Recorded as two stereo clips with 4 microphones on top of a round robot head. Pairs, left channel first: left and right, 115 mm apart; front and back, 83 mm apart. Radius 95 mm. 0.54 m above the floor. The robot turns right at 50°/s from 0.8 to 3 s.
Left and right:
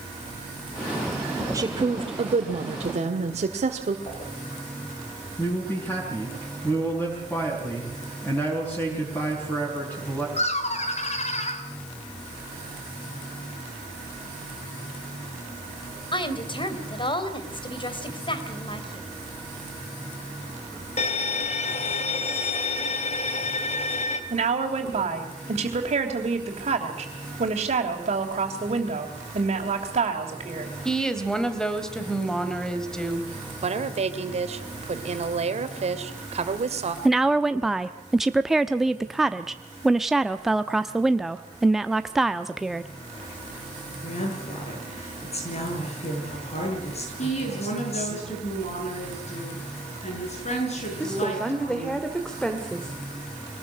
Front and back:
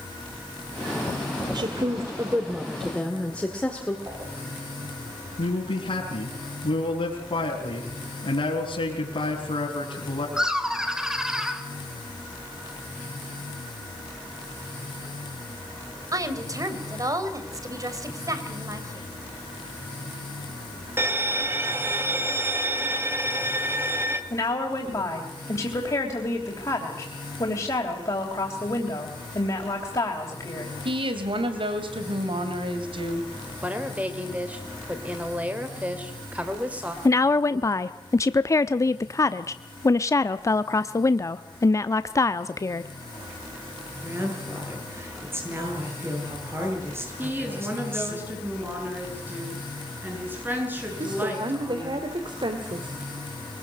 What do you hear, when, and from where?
1.5 s a woman speaking: 150° right, 1.8 m; by 4.0 s 80° right, 1.8 m
4.0 s a whoosh: 125° left, 9 m
5.4 s a man speaking: 15° left, 5 m
10.4 s laughter: 95° left, 3 m
16.1 s a woman speaking: 135° left, 3 m
21.0 s a violin: 115° left, 1.4 m
24.3 s a woman speaking: 60° right, 3 m
30.9 s a woman speaking: 175° left, 3 m
33.6 s a woman speaking: 105° right, 2.5 m
37.0 s a woman speaking: 5° right, 0.7 m
44.0 s a woman speaking: 120° left, 9 m
47.2 s a woman speaking: 110° left, 9 m
51.0 s a woman speaking: 175° left, 2.5 m